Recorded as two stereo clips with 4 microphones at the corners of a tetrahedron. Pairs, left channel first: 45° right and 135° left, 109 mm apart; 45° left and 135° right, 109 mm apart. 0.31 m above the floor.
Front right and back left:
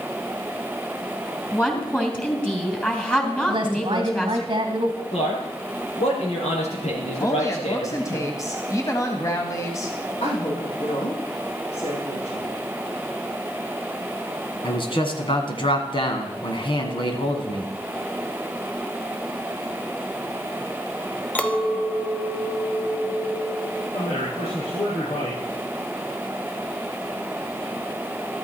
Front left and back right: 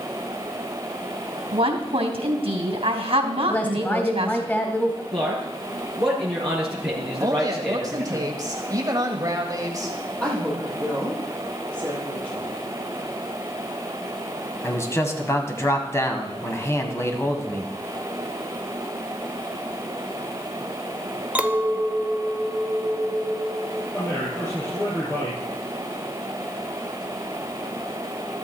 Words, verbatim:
One point indeed, I have not Leslie, been able I didn't to like that little... Clark, what, in your honest opinion, is the Only right standard? Books and tapes, even on ground waves. I hope it will. I was just about to drop down when a hand laid hold of me. Come there, this is for everybody.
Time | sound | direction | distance
1.5 | a woman speaking | 120° right | 3 m
3.5 | a woman speaking | 115° left | 1.6 m
5.1 | a man speaking | 50° right | 5.5 m
7.2 | a woman speaking | 95° right | 1.6 m
10.2 | a woman speaking | 40° right | 9 m
14.6 | a man speaking | 20° right | 2 m
21.4 | a clink | 90° right | 0.8 m
23.9 | a man speaking | 20° right | 6 m